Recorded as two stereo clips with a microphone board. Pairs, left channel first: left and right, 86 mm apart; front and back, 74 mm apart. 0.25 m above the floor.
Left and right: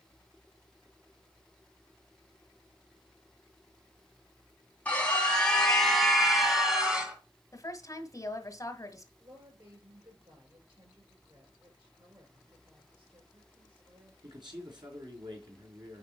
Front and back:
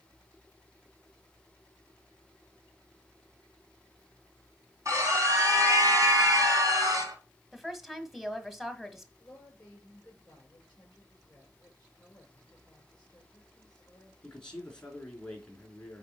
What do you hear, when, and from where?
4.8 s a scream: 155° left, 2.5 m; by 7.2 s 165° right, 2.5 m
7.5 s a woman speaking: 95° left, 1.3 m
9.2 s a woman speaking: 70° right, 5.5 m
14.2 s a man speaking: 75° right, 3 m